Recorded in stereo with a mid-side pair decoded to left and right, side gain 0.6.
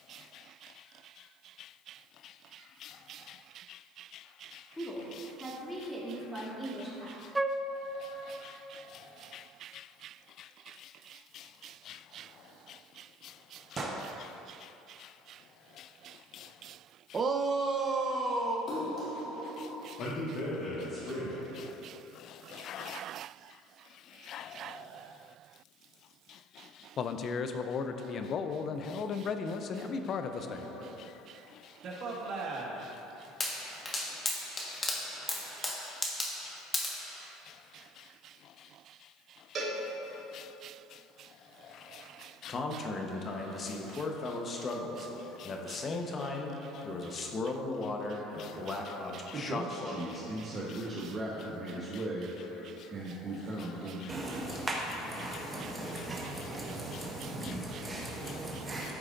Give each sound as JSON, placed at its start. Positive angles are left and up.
{"t": 4.8, "sound": "a woman speaking", "azimuth_deg": 10, "distance_m": 1.7}
{"t": 7.3, "sound": "a flute", "azimuth_deg": -15, "distance_m": 0.5}
{"t": 13.8, "sound": "a gunshot", "azimuth_deg": -35, "distance_m": 1.0}
{"t": 17.1, "sound": "a shout", "azimuth_deg": -30, "distance_m": 0.8}
{"t": 18.7, "sound": "a splash", "azimuth_deg": 40, "distance_m": 2.5}
{"t": 20.0, "sound": "a man speaking", "azimuth_deg": 55, "distance_m": 1.7}
{"t": 27.0, "sound": "a man speaking", "azimuth_deg": 45, "distance_m": 0.5}
{"t": 31.8, "sound": "a man speaking", "azimuth_deg": -50, "distance_m": 1.7}
{"t": 33.4, "sound": "a pop", "azimuth_deg": 20, "distance_m": 1.5}
{"t": 39.5, "sound": "a cowbell", "azimuth_deg": -40, "distance_m": 2.5}
{"t": 42.5, "sound": "a man speaking", "azimuth_deg": 35, "distance_m": 1.0}
{"t": 49.3, "sound": "a man speaking", "azimuth_deg": -30, "distance_m": 1.1}
{"t": 54.1, "sound": "ticking", "azimuth_deg": -20, "distance_m": 1.4}